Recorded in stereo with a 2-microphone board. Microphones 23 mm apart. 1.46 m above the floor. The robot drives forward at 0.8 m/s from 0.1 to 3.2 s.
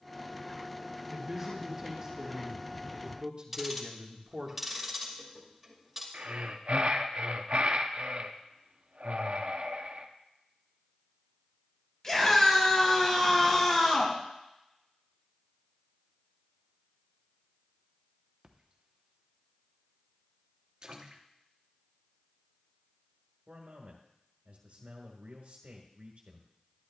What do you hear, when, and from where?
1.1 s a man speaking: 20° right (ahead or behind), 3 m; by 4.5 s 40° right (ahead or behind), 1.6 m
3.5 s ticking: 10° right (ahead or behind), 2 m
6.1 s breathing: 55° right (ahead or behind), 0.8 m
12.0 s a scream: 25° left (ahead or behind), 5.5 m
18.4 s a splash: 35° right (ahead or behind), 1.0 m
23.5 s a man speaking: 85° right, 1.7 m